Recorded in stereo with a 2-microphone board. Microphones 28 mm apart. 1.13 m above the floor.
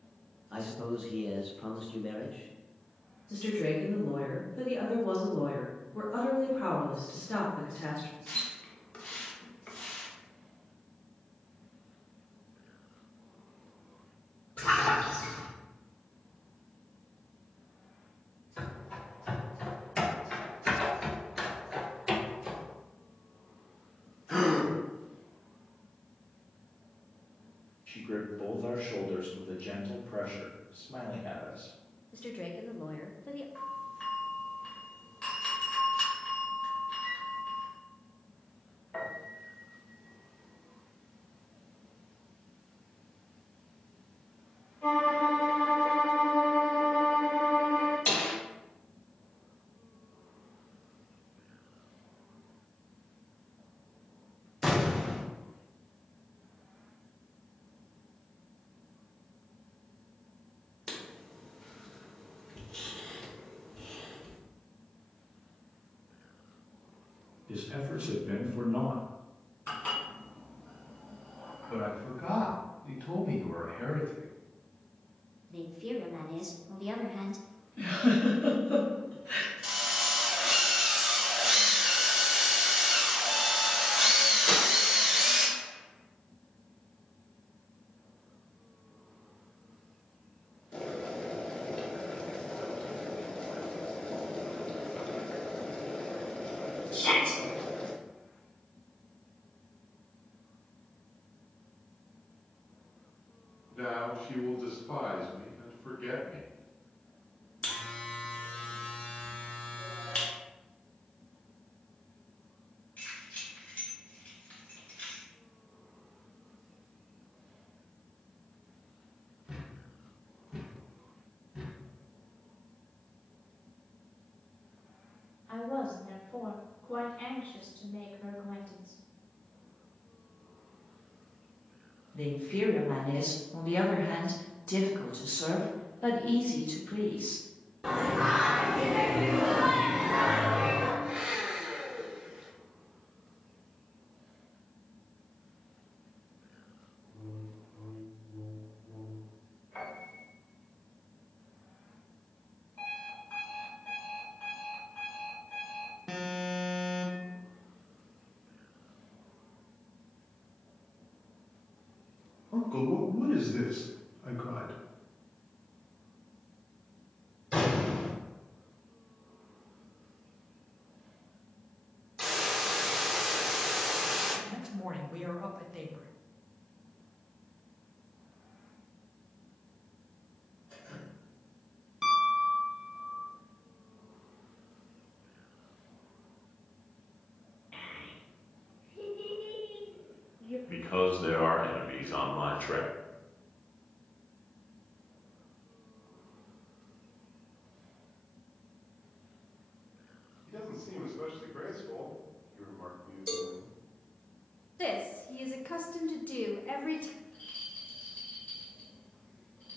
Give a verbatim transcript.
I suppose he has promised you marriage?" Mister Drake and the lawyer, for the other was a lawyer, were utterly powerless to stop the catastrophe. She gripped both our shoulders with a gentle pressure, smiling at us. Mister Drake and the lawyer, for the... His efforts have been for naught. But I forgot. You told me you were a heretic. The inferior man is, on the other hand. Now she will despise me and forget me. I was, therefore, quite anxious to make her acquaintance. The inferior man is, on the other hand, difficult to serve, but easy to please. Uncle, what wood is this? I cried. Next morning we are up at daybreak. Because there are enemies on my track. He doesn't seem especially graceful, he remarked musingly. This he is accustomed to do every time.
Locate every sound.
0.5 s a man speaking: 40° right (ahead or behind), 0.7 m; by 2.5 s 30° left (ahead or behind), 0.8 m
3.3 s a woman speaking: 85° left, 1.5 m
8.3 s a splash: 55° left (ahead or behind), 0.6 m
14.6 s a splash: 80° left, 1.9 m
18.6 s running footsteps: 55° left (ahead or behind), 1.8 m; by 22.6 s 25° right (ahead or behind), 1.4 m
24.3 s a gasp: 10° left (ahead or behind), 0.7 m
27.9 s a man speaking: 80° left, 1.7 m
32.1 s a woman speaking: 50° left (ahead or behind), 0.5 m
33.5 s a doorbell: 35° left (ahead or behind), 1.4 m
37.0 s a flute: 75° left (ahead or behind), 1.8 m
38.9 s a piano: 40° left (ahead or behind), 0.8 m
44.8 s a violin: 75° left (ahead or behind), 1.3 m
48.1 s a snare drum: 70° left (ahead or behind), 1.2 m
54.6 s an explosion: 5° left (ahead or behind), 0.8 m
60.9 s writing: 20° left (ahead or behind), 0.8 m
67.5 s a man speaking: 45° right (ahead or behind), 1.1 m
69.7 s dishes clattering: 60° left (ahead or behind), 1.5 m
71.7 s a man speaking: 60° left (ahead or behind), 1.4 m
75.5 s a woman speaking: 5° right (ahead or behind), 0.6 m
77.8 s a giggle: 70° left (ahead or behind), 1.6 m
79.6 s a drill: 10° right (ahead or behind), 1.0 m
84.5 s tearing paper: 20° left (ahead or behind), 0.9 m
90.7 s boiling: 45° left (ahead or behind), 0.8 m
96.9 s a shout: 60° left (ahead or behind), 1.9 m
103.7 s a man speaking: 45° left (ahead or behind), 1.8 m
107.6 s a buzzer: 50° left (ahead or behind), 0.7 m
113.0 s keys jangling: 75° left (ahead or behind), 1.9 m
119.5 s a thud: 20° right (ahead or behind), 0.7 m
125.5 s a woman speaking: 65° left (ahead or behind), 1.6 m
132.1 s a woman speaking: 80° left, 0.9 m
137.8 s singing: 20° right (ahead or behind), 1.1 m
141.0 s a blender: 45° right (ahead or behind), 1.1 m
147.1 s a whoosh: 25° left (ahead or behind), 1.1 m
149.8 s a piano: 55° left (ahead or behind), 1.2 m
152.8 s an alarm clock: 75° left (ahead or behind), 1.5 m
156.1 s an alarm: 5° right (ahead or behind), 0.6 m
162.5 s a man speaking: 55° left (ahead or behind), 0.7 m
167.5 s an explosion: 45° left (ahead or behind), 1.4 m
172.2 s a hiss: centre (ahead or behind), 0.8 m
174.4 s a man speaking: 20° right (ahead or behind), 0.6 m
180.7 s dripping: 50° left (ahead or behind), 1.9 m
182.0 s a piano: 20° right (ahead or behind), 0.5 m
187.7 s a child speaking: 40° left (ahead or behind), 0.6 m
190.7 s a man speaking: 75° left (ahead or behind), 0.7 m
200.5 s a man speaking: 75° left (ahead or behind), 1.7 m
203.3 s a cowbell: 20° left (ahead or behind), 0.5 m
204.8 s a woman speaking: 80° left, 0.5 m
207.2 s a rattle: 55° left (ahead or behind), 1.1 m